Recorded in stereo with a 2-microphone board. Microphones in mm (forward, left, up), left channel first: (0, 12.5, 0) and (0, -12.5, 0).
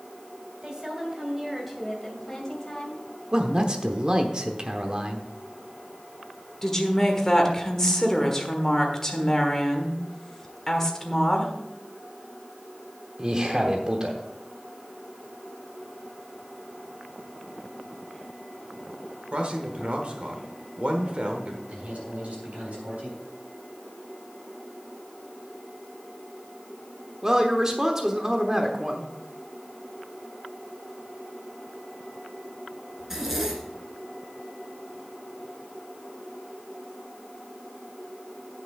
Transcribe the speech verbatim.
They seldom come nearer to it than planting time. Well, that's a delight, said Caroline. Did you make that considerate remark to Marion? Asked Maud. Hija de puta. Crossing the Penobscot, one found... And he has only just begun his courting? Well, your response was an automatic one.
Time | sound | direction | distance
0.6 | a woman speaking | 30° right (ahead or behind) | 2.5 m
3.3 | a man speaking | 35° right (ahead or behind) | 1.0 m
6.6 | a woman speaking | 20° left (ahead or behind) | 1.4 m
13.2 | a man speaking | 30° right (ahead or behind) | 0.9 m
19.3 | a man speaking | 50° right (ahead or behind) | 1.2 m
21.7 | a man speaking | 70° right (ahead or behind) | 4 m
27.2 | a woman speaking | 20° right (ahead or behind) | 1.1 m
33.0 | a zipper | 10° right (ahead or behind) | 2 m